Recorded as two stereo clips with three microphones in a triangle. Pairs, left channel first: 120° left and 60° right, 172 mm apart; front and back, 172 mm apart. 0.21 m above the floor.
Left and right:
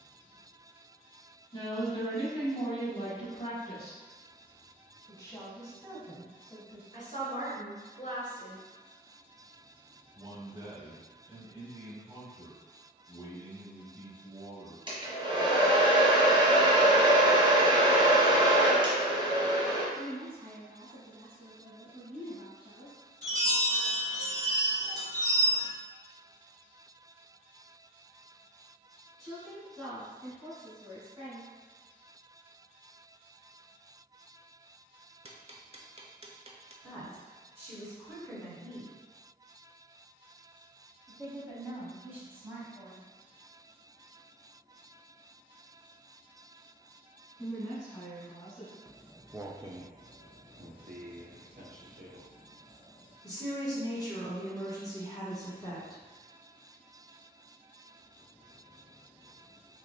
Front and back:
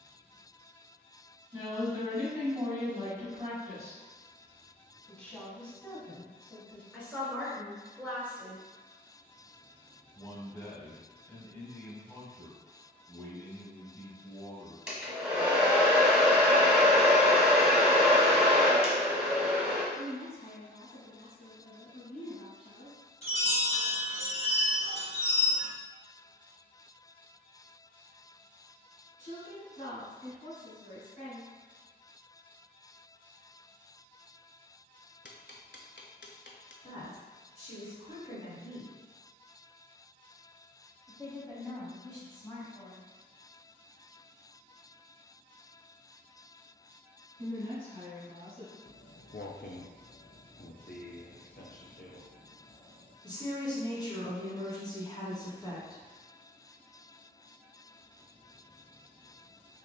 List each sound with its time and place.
1.5 s a woman speaking: 130° left, 1.3 m
5.1 s a woman speaking: 75° left, 1.0 m
6.9 s a woman speaking: 90° left, 1.9 m
10.1 s a man speaking: 60° right, 1.0 m
14.9 s a hair dryer: 95° right, 1.0 m
20.0 s a woman speaking: 5° right, 1.8 m
23.2 s a chime: 5° right, 1.4 m
29.2 s a woman speaking: 5° right, 1.9 m
35.2 s ticking: 5° right, 0.6 m
36.8 s a woman speaking: 30° left, 1.8 m
41.1 s a woman speaking: 10° right, 1.1 m
47.4 s a woman speaking: 175° left, 1.6 m
48.9 s footsteps: 40° left, 0.6 m; by 53.1 s 40° right, 2.5 m
53.2 s a woman speaking: 60° left, 1.6 m